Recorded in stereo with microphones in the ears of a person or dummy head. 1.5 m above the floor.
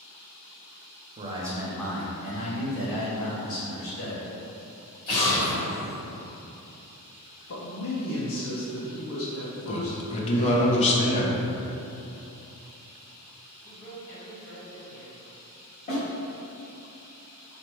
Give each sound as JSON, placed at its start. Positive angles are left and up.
{"t": 1.2, "sound": "a man speaking", "side_deg": -30, "distance_m": 0.7}
{"t": 5.1, "sound": "an explosion", "side_deg": 25, "distance_m": 1.8}
{"t": 7.5, "sound": "a man speaking", "side_deg": 70, "distance_m": 1.0}
{"t": 9.7, "sound": "a man speaking", "side_deg": 35, "distance_m": 0.8}
{"t": 13.6, "sound": "a man speaking", "side_deg": 50, "distance_m": 2.0}
{"t": 15.9, "sound": "a snare drum", "side_deg": 35, "distance_m": 1.4}